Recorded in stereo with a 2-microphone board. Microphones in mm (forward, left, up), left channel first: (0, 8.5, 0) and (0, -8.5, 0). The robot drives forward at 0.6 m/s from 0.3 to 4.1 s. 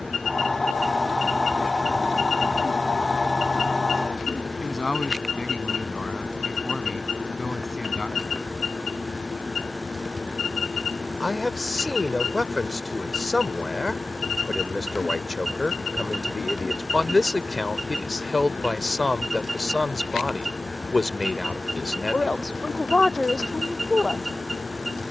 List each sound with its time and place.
4.6 s a man speaking: 35° left (ahead or behind)
11.2 s a man speaking: 25° right (ahead or behind)
16.9 s a man speaking: 25° right (ahead or behind)
22.1 s a woman speaking: 40° left (ahead or behind)